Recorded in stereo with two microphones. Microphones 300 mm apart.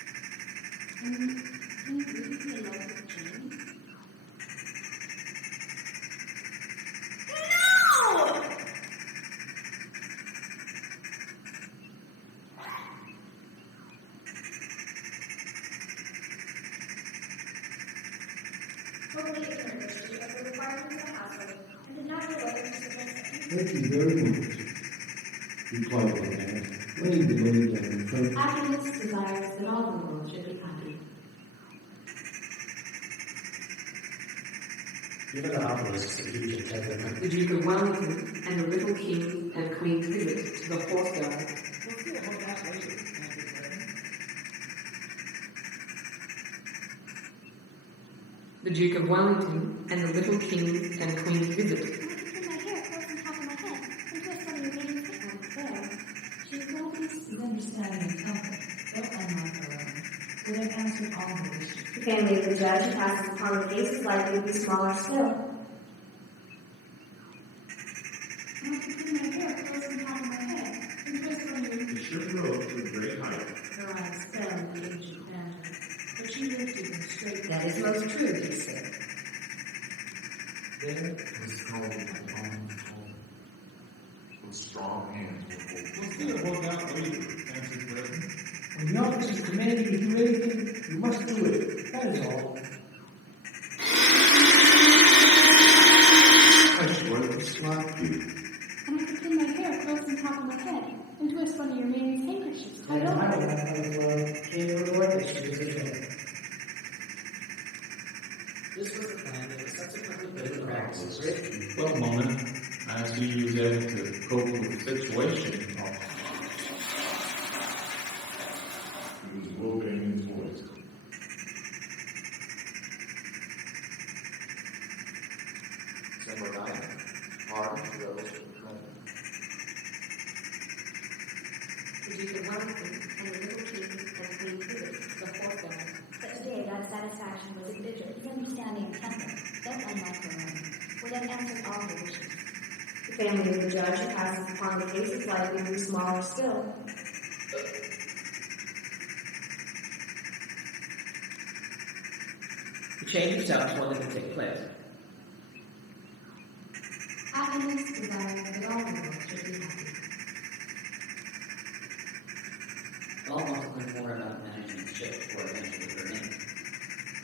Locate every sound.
1.0 s a woman speaking: 45° left (ahead or behind), 0.7 m; by 3.6 s 40° right (ahead or behind), 1.5 m
7.3 s a shout: 45° left (ahead or behind), 0.6 m
12.5 s a zipper: centre (ahead or behind), 1.7 m
19.1 s a woman speaking: 30° left (ahead or behind), 1.0 m
23.5 s a man speaking: 25° right (ahead or behind), 0.8 m
28.4 s a woman speaking: 45° right (ahead or behind), 1.5 m
35.3 s a man speaking: 10° right (ahead or behind), 1.8 m
37.2 s a woman speaking: 35° right (ahead or behind), 0.9 m
41.9 s a man speaking: 25° left (ahead or behind), 0.8 m
48.6 s a woman speaking: 35° right (ahead or behind), 0.6 m
52.0 s a woman speaking: 5° left (ahead or behind), 0.6 m
55.2 s a woman speaking: 15° right (ahead or behind), 0.6 m
57.3 s a woman speaking: 50° right (ahead or behind), 1.6 m
62.0 s a woman speaking: 10° left (ahead or behind), 1.7 m
68.6 s a woman speaking: 60° right (ahead or behind), 0.9 m
71.9 s a man speaking: 75° right (ahead or behind), 1.1 m
73.8 s a woman speaking: 35° right (ahead or behind), 0.8 m
77.5 s a woman speaking: 60° right (ahead or behind), 0.6 m
80.8 s a man speaking: 75° right (ahead or behind), 1.0 m
84.4 s a man speaking: 30° right (ahead or behind), 0.8 m
86.0 s a man speaking: 25° right (ahead or behind), 0.8 m
88.8 s a man speaking: 10° left (ahead or behind), 1.1 m
93.8 s a blender: 20° right (ahead or behind), 1.6 m
96.7 s a man speaking: 25° right (ahead or behind), 1.2 m
98.9 s a woman speaking: 15° right (ahead or behind), 0.5 m
102.9 s a man speaking: 55° right (ahead or behind), 1.3 m
108.8 s a man speaking: 30° right (ahead or behind), 1.8 m
110.4 s a man speaking: 25° right (ahead or behind), 1.8 m
111.8 s a man speaking: 45° right (ahead or behind), 0.8 m
116.0 s a toilet flushing: centre (ahead or behind), 1.3 m
119.2 s a man speaking: 60° right (ahead or behind), 1.3 m
126.2 s a man speaking: 15° right (ahead or behind), 1.0 m
132.0 s a woman speaking: 35° right (ahead or behind), 0.6 m
136.2 s a woman speaking: 5° right (ahead or behind), 0.7 m
138.2 s a woman speaking: 5° left (ahead or behind), 0.9 m
143.1 s a woman speaking: 25° left (ahead or behind), 0.6 m
147.5 s a cowbell: 15° right (ahead or behind), 0.8 m
153.0 s a man speaking: 35° right (ahead or behind), 0.5 m
157.3 s a woman speaking: 50° right (ahead or behind), 1.6 m
163.3 s a man speaking: 30° right (ahead or behind), 1.5 m